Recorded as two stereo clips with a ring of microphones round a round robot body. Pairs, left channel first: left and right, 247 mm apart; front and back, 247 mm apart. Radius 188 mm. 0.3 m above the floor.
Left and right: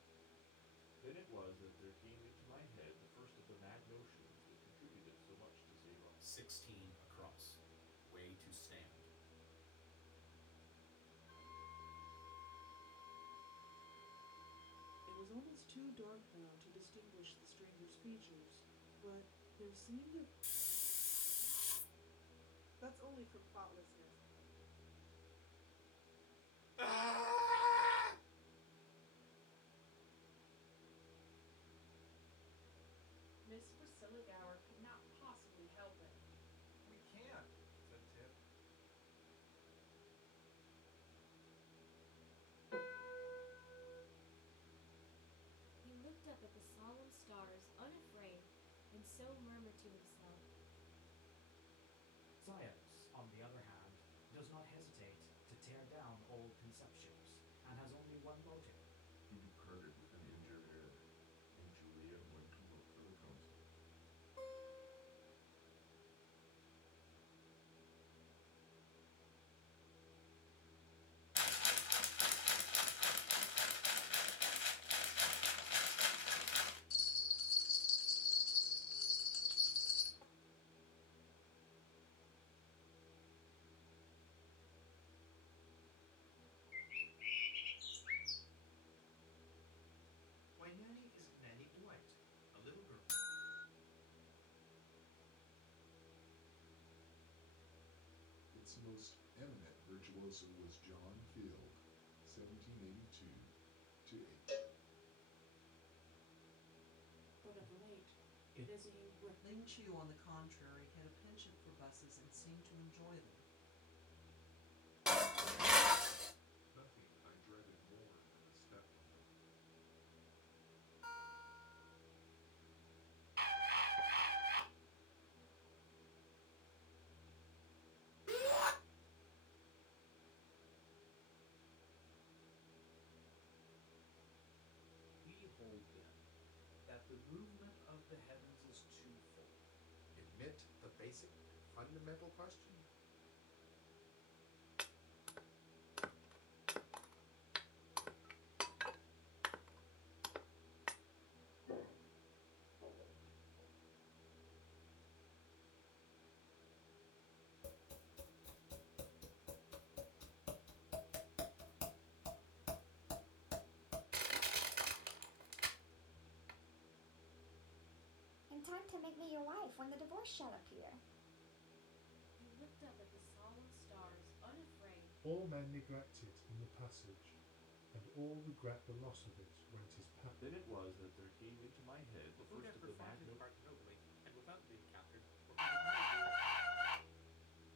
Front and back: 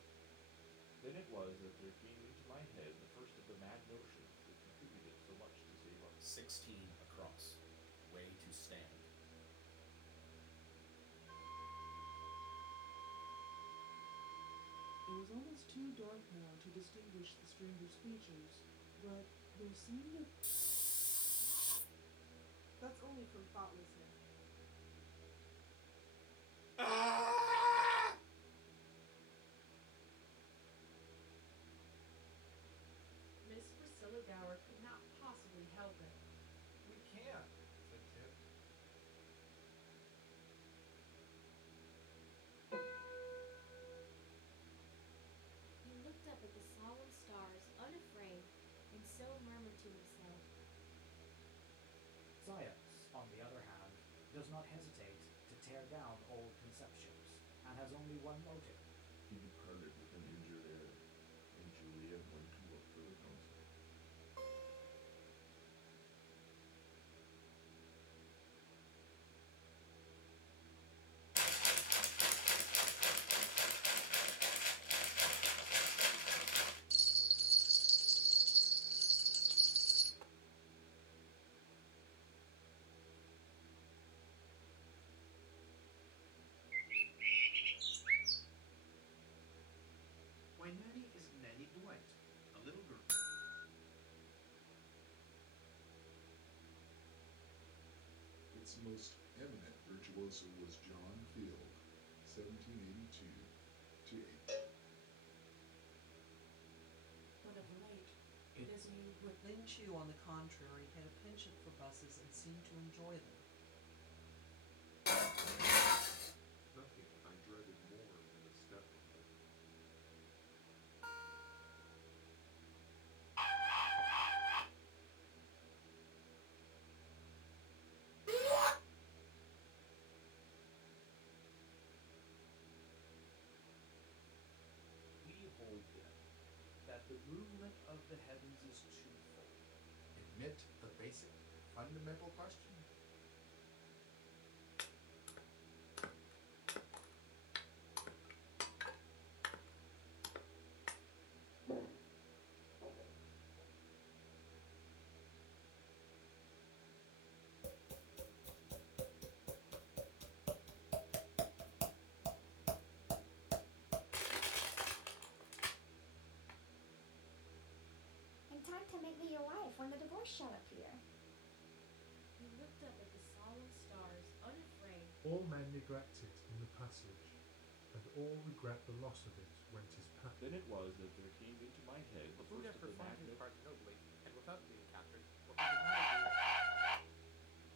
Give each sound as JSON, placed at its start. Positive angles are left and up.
{"t": 1.0, "sound": "a man speaking", "azimuth_deg": 95, "distance_m": 1.5}
{"t": 6.2, "sound": "a man speaking", "azimuth_deg": 110, "distance_m": 2.0}
{"t": 11.3, "sound": "a flute", "azimuth_deg": 95, "distance_m": 0.9}
{"t": 15.1, "sound": "a woman speaking", "azimuth_deg": -145, "distance_m": 0.9}
{"t": 20.4, "sound": "a hiss", "azimuth_deg": 70, "distance_m": 0.7}
{"t": 22.8, "sound": "a woman speaking", "azimuth_deg": -145, "distance_m": 0.9}
{"t": 26.8, "sound": "a scream", "azimuth_deg": 90, "distance_m": 2.0}
{"t": 33.4, "sound": "a woman speaking", "azimuth_deg": 160, "distance_m": 1.8}
{"t": 36.8, "sound": "a man speaking", "azimuth_deg": 125, "distance_m": 3.0}
{"t": 42.7, "sound": "a piano", "azimuth_deg": 65, "distance_m": 3.0}
{"t": 45.8, "sound": "a woman speaking", "azimuth_deg": 50, "distance_m": 1.9}
{"t": 52.4, "sound": "a man speaking", "azimuth_deg": 95, "distance_m": 2.0}
{"t": 59.3, "sound": "a man speaking", "azimuth_deg": 115, "distance_m": 3.0}
{"t": 64.4, "sound": "a guitar", "azimuth_deg": 160, "distance_m": 1.3}
{"t": 71.3, "sound": "a rattle", "azimuth_deg": 55, "distance_m": 1.3}
{"t": 76.9, "sound": "a bell", "azimuth_deg": 115, "distance_m": 0.7}
{"t": 80.2, "sound": "tapping", "azimuth_deg": 175, "distance_m": 0.5}
{"t": 86.7, "sound": "a bird", "azimuth_deg": 140, "distance_m": 0.6}
{"t": 90.6, "sound": "a man speaking", "azimuth_deg": 95, "distance_m": 3.5}
{"t": 93.1, "sound": "a buzzer", "azimuth_deg": 95, "distance_m": 0.8}
{"t": 98.5, "sound": "a man speaking", "azimuth_deg": 140, "distance_m": 2.5}
{"t": 104.5, "sound": "a cowbell", "azimuth_deg": 85, "distance_m": 3.0}
{"t": 107.4, "sound": "a woman speaking", "azimuth_deg": -165, "distance_m": 1.6}
{"t": 109.4, "sound": "a woman speaking", "azimuth_deg": 85, "distance_m": 2.5}
{"t": 115.1, "sound": "dishes clattering", "azimuth_deg": -5, "distance_m": 0.6}
{"t": 116.7, "sound": "a man speaking", "azimuth_deg": 95, "distance_m": 3.5}
{"t": 121.0, "sound": "a guitar", "azimuth_deg": 100, "distance_m": 1.6}
{"t": 123.4, "sound": "a scream", "azimuth_deg": -75, "distance_m": 1.2}
{"t": 128.3, "sound": "a shout", "azimuth_deg": 115, "distance_m": 3.0}
{"t": 135.2, "sound": "a man speaking", "azimuth_deg": 75, "distance_m": 1.5}
{"t": 140.2, "sound": "a man speaking", "azimuth_deg": 110, "distance_m": 3.0}
{"t": 144.8, "sound": "chopping", "azimuth_deg": -5, "distance_m": 0.5}
{"t": 151.7, "sound": "footsteps", "azimuth_deg": 70, "distance_m": 0.8}
{"t": 157.6, "sound": "tapping", "azimuth_deg": 115, "distance_m": 1.6}
{"t": 164.1, "sound": "crushing", "azimuth_deg": -75, "distance_m": 0.7}
{"t": 168.5, "sound": "a woman speaking", "azimuth_deg": -45, "distance_m": 1.0}
{"t": 172.4, "sound": "a woman speaking", "azimuth_deg": 140, "distance_m": 1.7}
{"t": 175.2, "sound": "a man speaking", "azimuth_deg": -110, "distance_m": 1.6}
{"t": 180.4, "sound": "a man speaking", "azimuth_deg": 155, "distance_m": 0.9}
{"t": 182.4, "sound": "a man speaking", "azimuth_deg": 115, "distance_m": 1.0}
{"t": 185.6, "sound": "a scream", "azimuth_deg": 85, "distance_m": 2.5}